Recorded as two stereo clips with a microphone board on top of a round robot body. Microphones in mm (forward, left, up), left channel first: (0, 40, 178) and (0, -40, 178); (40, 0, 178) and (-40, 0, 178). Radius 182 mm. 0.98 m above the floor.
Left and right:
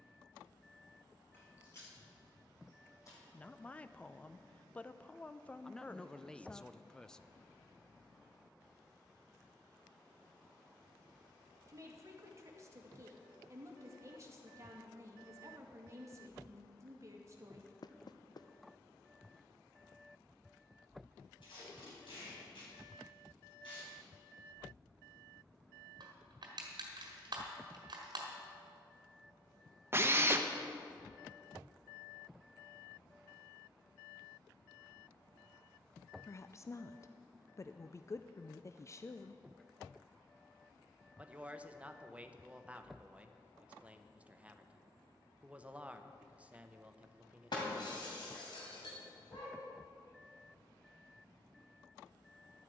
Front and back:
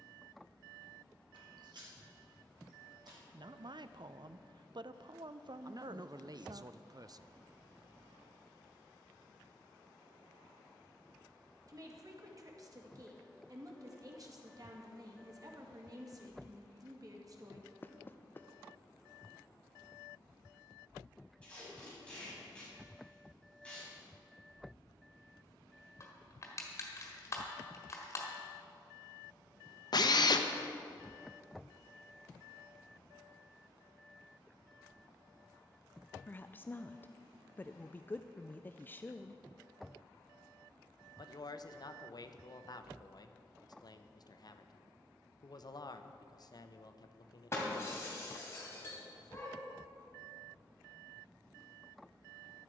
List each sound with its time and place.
1.3 s footsteps: 150° left, 1.3 m; by 3.2 s 140° left, 3.5 m
3.3 s a woman speaking: 165° left, 0.6 m
5.6 s a man speaking: 170° left, 0.6 m
11.7 s a woman speaking: 140° right, 2 m
17.8 s knocking: 65° left, 0.7 m
21.4 s tape being pulled: 75° left, 4.5 m
26.0 s crushing: 55° right, 1.4 m
29.9 s a drill: 30° right, 1.0 m
36.3 s a woman speaking: 55° left, 0.6 m
41.2 s a man speaking: 20° right, 1.1 m
47.5 s breaking glass: 60° left, 2.5 m